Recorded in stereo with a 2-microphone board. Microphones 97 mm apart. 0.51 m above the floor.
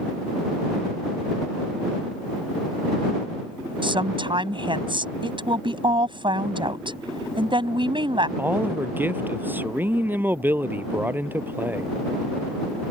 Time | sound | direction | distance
3.8 | a woman speaking | 60° right (ahead or behind) | ?
8.4 | a man speaking | 20° right (ahead or behind) | ?